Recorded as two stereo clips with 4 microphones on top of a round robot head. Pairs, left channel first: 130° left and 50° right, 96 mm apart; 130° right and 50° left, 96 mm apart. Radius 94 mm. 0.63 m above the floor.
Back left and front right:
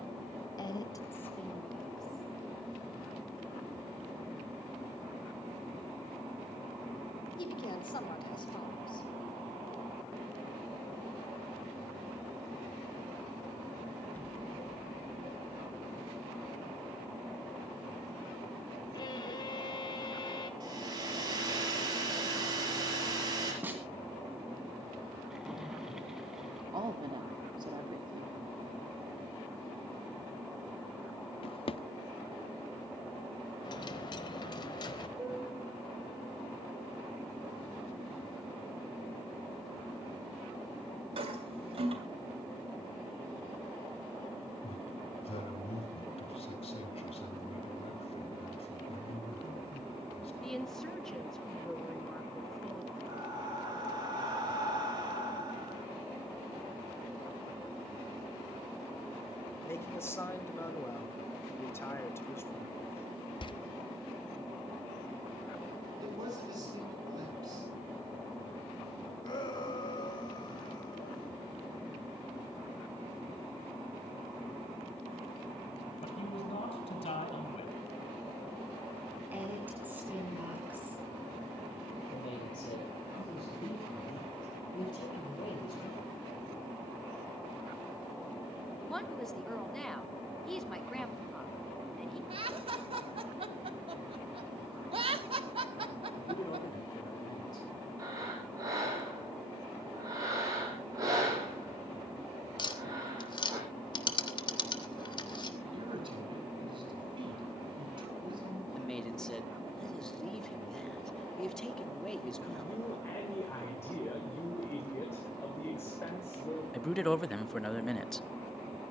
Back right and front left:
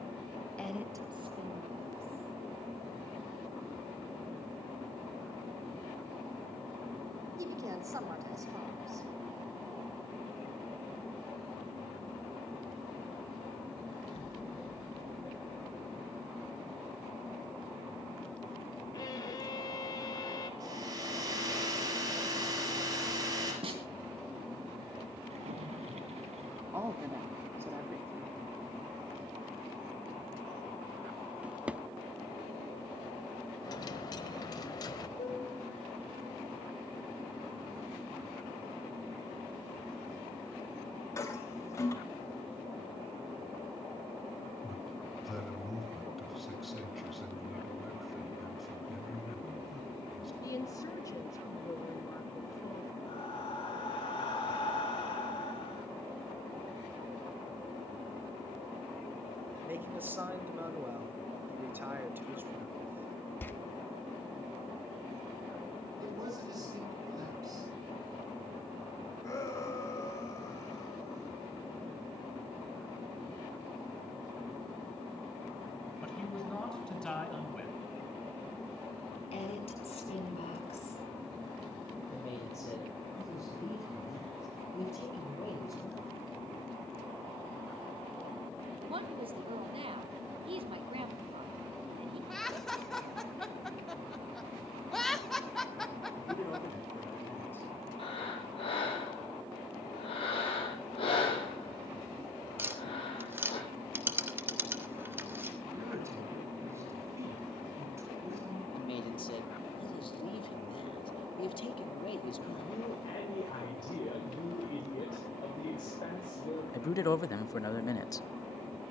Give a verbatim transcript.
Edit sandals. He began somewhat as follows. All of the names and everything. That a movement of six inches in one direction and from every The insurgents were remarkable. Making a sign to Manuel, he retired to his room. It was a distinct glimpse. But he was not to die unwedded. Edit Spinbox. The maiden said, "Let us leave him that. We have taken away his wealth." What who is the Earl now? He's my grandpapa. And he... You can open him for another minute. Irritated at his defeat, he took with him... The maiden said, "Let us leave him that. We have taken away his wealth." Have you any idea, you idiot, of the expense we'll... I brooded over them for another minute.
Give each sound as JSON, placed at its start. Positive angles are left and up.
{"t": 0.6, "sound": "a woman speaking", "azimuth_deg": 155, "distance_m": 0.7}
{"t": 7.4, "sound": "a woman speaking", "azimuth_deg": 100, "distance_m": 3.0}
{"t": 14.1, "sound": "an explosion", "azimuth_deg": -155, "distance_m": 1.5}
{"t": 18.9, "sound": "a violin", "azimuth_deg": 180, "distance_m": 1.4}
{"t": 20.6, "sound": "a hair dryer", "azimuth_deg": 0, "distance_m": 5.0}
{"t": 23.6, "sound": "a snare drum", "azimuth_deg": 20, "distance_m": 3.0}
{"t": 25.3, "sound": "a splash", "azimuth_deg": 35, "distance_m": 2.0}
{"t": 26.7, "sound": "a woman speaking", "azimuth_deg": -15, "distance_m": 1.4}
{"t": 31.4, "sound": "a drawer", "azimuth_deg": 125, "distance_m": 0.6}
{"t": 33.6, "sound": "a dropped coin", "azimuth_deg": 180, "distance_m": 0.9}
{"t": 35.2, "sound": "a piano", "azimuth_deg": -115, "distance_m": 6.5}
{"t": 41.2, "sound": "a toilet flushing", "azimuth_deg": -75, "distance_m": 2.5}
{"t": 44.6, "sound": "a man speaking", "azimuth_deg": 140, "distance_m": 4.5}
{"t": 50.4, "sound": "a woman speaking", "azimuth_deg": -145, "distance_m": 1.1}
{"t": 53.0, "sound": "breathing", "azimuth_deg": -95, "distance_m": 3.0}
{"t": 59.7, "sound": "a man speaking", "azimuth_deg": 100, "distance_m": 1.3}
{"t": 63.4, "sound": "a door slam", "azimuth_deg": 160, "distance_m": 0.8}
{"t": 66.0, "sound": "a man speaking", "azimuth_deg": 0, "distance_m": 8.0}
{"t": 69.2, "sound": "a shout", "azimuth_deg": 175, "distance_m": 3.0}
{"t": 76.0, "sound": "a man speaking", "azimuth_deg": 150, "distance_m": 5.5}
{"t": 79.3, "sound": "a woman speaking", "azimuth_deg": -120, "distance_m": 7.0}
{"t": 82.1, "sound": "a man speaking", "azimuth_deg": 170, "distance_m": 4.0}
{"t": 88.8, "sound": "a woman speaking", "azimuth_deg": 45, "distance_m": 1.5}
{"t": 92.3, "sound": "laughter", "azimuth_deg": -45, "distance_m": 1.8}
{"t": 96.2, "sound": "a man speaking", "azimuth_deg": 165, "distance_m": 2.0}
{"t": 98.0, "sound": "breathing", "azimuth_deg": -105, "distance_m": 7.0}
{"t": 102.6, "sound": "tapping", "azimuth_deg": 110, "distance_m": 1.5}
{"t": 105.7, "sound": "a man speaking", "azimuth_deg": -10, "distance_m": 5.5}
{"t": 108.7, "sound": "a man speaking", "azimuth_deg": -145, "distance_m": 1.5}
{"t": 112.4, "sound": "a man speaking", "azimuth_deg": -165, "distance_m": 3.0}
{"t": 116.7, "sound": "a man speaking", "azimuth_deg": -145, "distance_m": 0.6}